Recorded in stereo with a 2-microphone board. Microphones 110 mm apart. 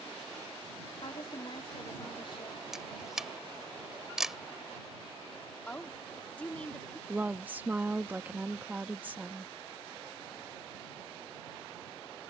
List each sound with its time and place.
1.0 s a woman speaking: 50° left (ahead or behind)
2.7 s a camera shutter: 5° right (ahead or behind)
5.7 s a woman speaking: 10° left (ahead or behind)
7.1 s a woman speaking: 15° right (ahead or behind)